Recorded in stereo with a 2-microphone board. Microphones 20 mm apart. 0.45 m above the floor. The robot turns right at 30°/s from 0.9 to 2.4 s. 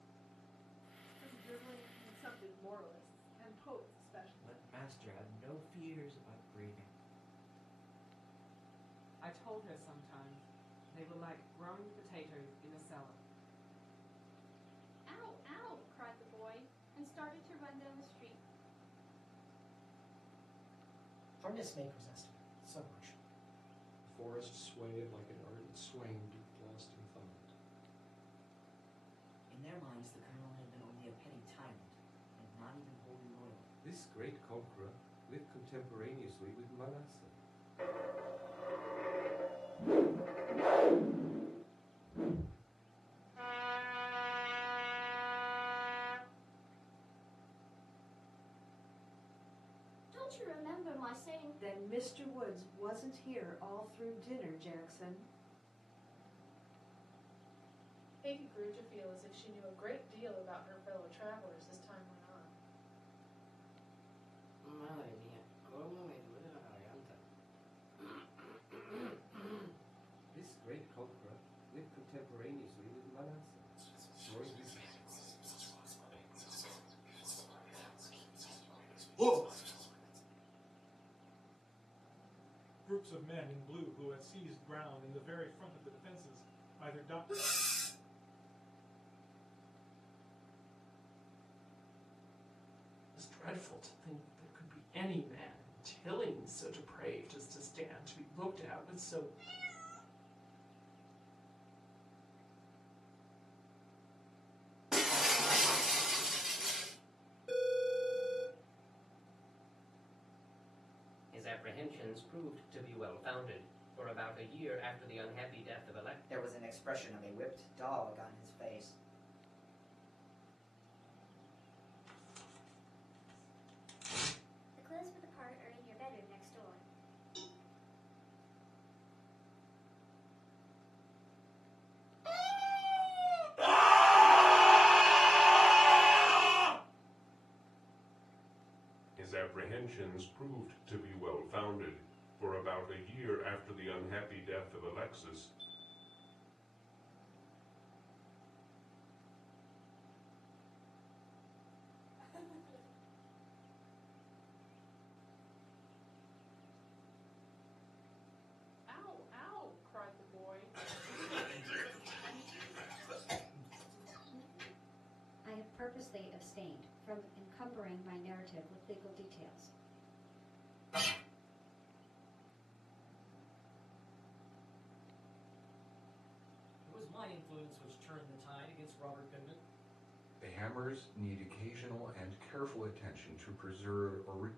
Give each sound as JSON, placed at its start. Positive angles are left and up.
{"t": 1.2, "sound": "a woman speaking", "side_deg": 20, "distance_m": 1.3}
{"t": 4.4, "sound": "a man speaking", "side_deg": -35, "distance_m": 1.6}
{"t": 9.2, "sound": "a woman speaking", "side_deg": 30, "distance_m": 1.6}
{"t": 15.1, "sound": "a woman speaking", "side_deg": -20, "distance_m": 0.8}
{"t": 21.4, "sound": "a man speaking", "side_deg": -15, "distance_m": 1.4}
{"t": 24.1, "sound": "a man speaking", "side_deg": 25, "distance_m": 1.0}
{"t": 29.5, "sound": "a man speaking", "side_deg": 50, "distance_m": 1.1}
{"t": 33.8, "sound": "a man speaking", "side_deg": 25, "distance_m": 0.8}
{"t": 37.8, "sound": "a dropped coin", "side_deg": 65, "distance_m": 0.8}
{"t": 39.8, "sound": "a whoosh", "side_deg": 55, "distance_m": 0.8}
{"t": 43.4, "sound": "a trumpet", "side_deg": -65, "distance_m": 0.8}
{"t": 50.1, "sound": "a woman speaking", "side_deg": 45, "distance_m": 1.5}
{"t": 51.6, "sound": "a woman speaking", "side_deg": -25, "distance_m": 0.9}
{"t": 58.2, "sound": "a woman speaking", "side_deg": 35, "distance_m": 1.5}
{"t": 64.6, "sound": "a cough", "side_deg": -35, "distance_m": 1.0}
{"t": 70.3, "sound": "a man speaking", "side_deg": -30, "distance_m": 1.8}
{"t": 73.8, "sound": "whispering", "side_deg": -20, "distance_m": 1.9}
{"t": 79.2, "sound": "a shout", "side_deg": 40, "distance_m": 1.4}
{"t": 82.9, "sound": "a man speaking", "side_deg": 25, "distance_m": 1.6}
{"t": 87.3, "sound": "breathing", "side_deg": 20, "distance_m": 0.7}
{"t": 93.2, "sound": "a woman speaking", "side_deg": 35, "distance_m": 1.9}
{"t": 99.4, "sound": "a cat meowing", "side_deg": 15, "distance_m": 1.1}
{"t": 104.9, "sound": "breaking glass", "side_deg": -30, "distance_m": 1.4}
{"t": 107.5, "sound": "a phone ringing", "side_deg": -5, "distance_m": 1.1}
{"t": 111.3, "sound": "a man speaking", "side_deg": -35, "distance_m": 0.9}
{"t": 116.3, "sound": "a man speaking", "side_deg": 15, "distance_m": 1.2}
{"t": 122.1, "sound": "tearing paper", "side_deg": 10, "distance_m": 0.6}
{"t": 124.8, "sound": "a woman speaking", "side_deg": 5, "distance_m": 0.7}
{"t": 127.3, "sound": "a cowbell", "side_deg": 35, "distance_m": 1.0}
{"t": 132.2, "sound": "a scream", "side_deg": -30, "distance_m": 0.9}
{"t": 133.6, "sound": "a scream", "side_deg": -35, "distance_m": 1.0}
{"t": 139.2, "sound": "a man speaking", "side_deg": -35, "distance_m": 1.5}
{"t": 145.6, "sound": "a chime", "side_deg": -25, "distance_m": 1.6}
{"t": 152.2, "sound": "laughter", "side_deg": -15, "distance_m": 1.8}
{"t": 158.9, "sound": "a woman speaking", "side_deg": 25, "distance_m": 1.4}
{"t": 160.7, "sound": "a cough", "side_deg": 10, "distance_m": 1.5}
{"t": 165.4, "sound": "a woman speaking", "side_deg": 30, "distance_m": 1.5}
{"t": 170.9, "sound": "a guitar", "side_deg": -10, "distance_m": 1.3}
{"t": 176.8, "sound": "a man speaking", "side_deg": -10, "distance_m": 1.6}
{"t": 180.4, "sound": "a man speaking", "side_deg": -30, "distance_m": 1.4}